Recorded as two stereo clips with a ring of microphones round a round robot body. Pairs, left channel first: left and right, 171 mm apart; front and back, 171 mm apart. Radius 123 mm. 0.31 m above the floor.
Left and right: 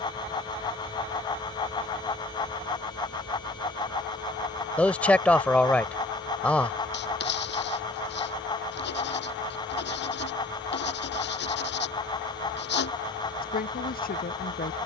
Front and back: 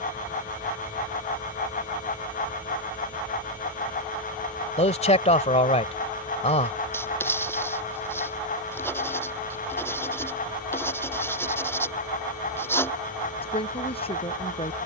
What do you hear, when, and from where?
4.8 s a man speaking: 10° left
6.9 s writing: 75° left
13.4 s a woman speaking: 55° left